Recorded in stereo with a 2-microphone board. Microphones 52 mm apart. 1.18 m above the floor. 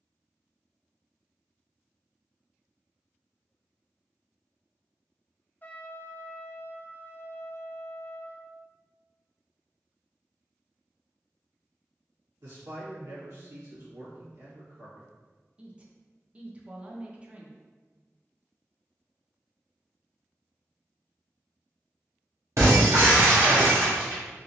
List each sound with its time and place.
5.6 s a trumpet: 35° left (ahead or behind), 0.6 m
12.4 s a man speaking: 80° right, 2.0 m
15.6 s a woman speaking: 20° right (ahead or behind), 0.6 m
22.6 s breaking glass: 65° right (ahead or behind), 1.8 m